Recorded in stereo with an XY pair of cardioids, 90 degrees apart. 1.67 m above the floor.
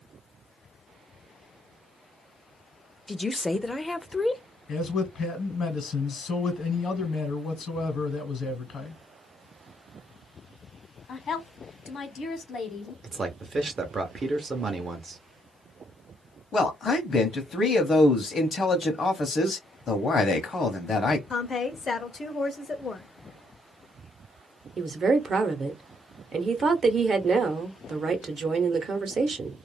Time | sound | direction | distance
3.1 | a woman speaking | 20° left | 0.5 m
4.7 | a man speaking | 65° left | 1.0 m
11.1 | a woman speaking | 60° left | 1.0 m
13.0 | a man speaking | 40° right | 0.7 m
16.5 | a man speaking | 50° left | 0.8 m
21.3 | a woman speaking | 45° left | 0.6 m
24.8 | a woman speaking | 50° right | 0.9 m